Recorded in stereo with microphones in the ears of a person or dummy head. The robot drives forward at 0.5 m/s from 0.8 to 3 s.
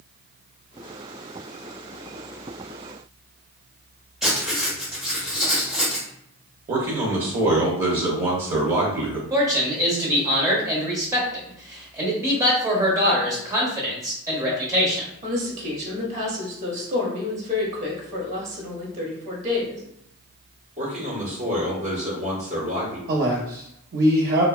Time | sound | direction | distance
4.2 | writing | centre (ahead or behind) | 0.7 m
6.7 | a man speaking | 45° right (ahead or behind) | 0.5 m
9.3 | a man speaking | 15° right (ahead or behind) | 0.8 m
15.2 | a woman speaking | 50° right (ahead or behind) | 0.8 m
20.8 | a man speaking | 35° right (ahead or behind) | 1.3 m
23.1 | a man speaking | 55° right (ahead or behind) | 0.6 m